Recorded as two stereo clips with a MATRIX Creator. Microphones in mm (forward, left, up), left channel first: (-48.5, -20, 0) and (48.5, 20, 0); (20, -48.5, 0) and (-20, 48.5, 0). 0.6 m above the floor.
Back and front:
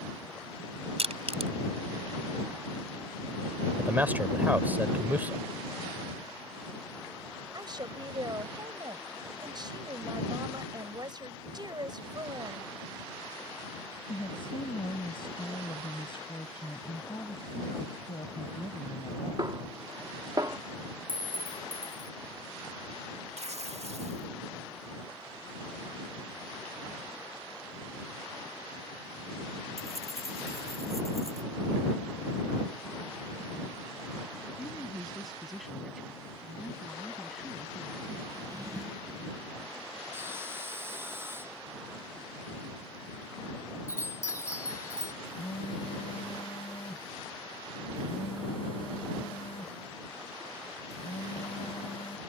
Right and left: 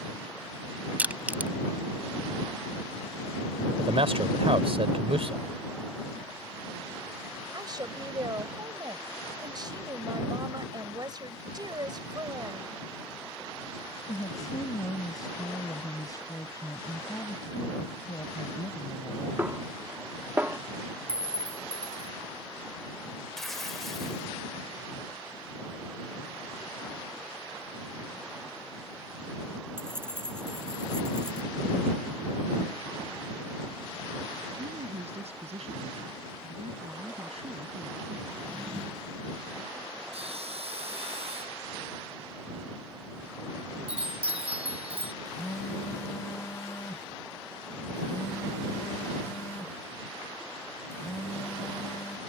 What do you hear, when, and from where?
1.0 s crushing: 40° left
3.8 s a man speaking: 95° left
7.5 s a woman speaking: 65° left
14.1 s a woman speaking: 120° right
19.4 s a snare drum: 50° left
21.1 s a clink: 140° right
23.4 s tearing paper: 20° left
29.8 s keys jangling: 175° right
34.6 s a woman speaking: 115° left
38.3 s a drawer: 80° left
40.1 s sawing: 90° left
43.9 s a chime: 140° left
45.2 s a phone buzzing: 130° right